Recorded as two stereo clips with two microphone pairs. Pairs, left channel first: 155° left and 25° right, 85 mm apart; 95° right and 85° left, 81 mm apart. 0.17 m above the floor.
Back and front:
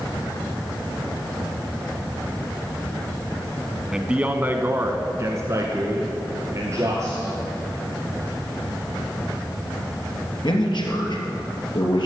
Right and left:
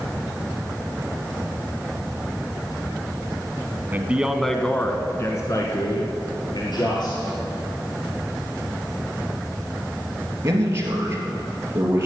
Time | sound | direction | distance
3.9 | a man speaking | 45° left | 1.1 m
10.4 | a man speaking | 140° left | 3 m